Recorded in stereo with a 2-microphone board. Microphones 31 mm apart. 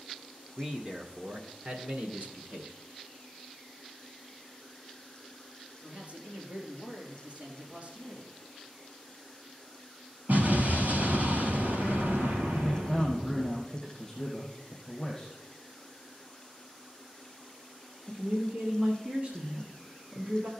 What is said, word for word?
We, therefore, had many disputations. Perhaps an inadvertent word is the same to posterity. We found Bruno Pictus River at the west. I communicated my fears to him and drew back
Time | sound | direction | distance
0.6 | a man speaking | 40° right (ahead or behind) | 1.2 m
5.8 | a man speaking | 50° right (ahead or behind) | 3.5 m
10.3 | an explosion | 75° right (ahead or behind) | 4 m
12.5 | a man speaking | 10° left (ahead or behind) | 2 m
18.1 | a woman speaking | 50° right (ahead or behind) | 1.6 m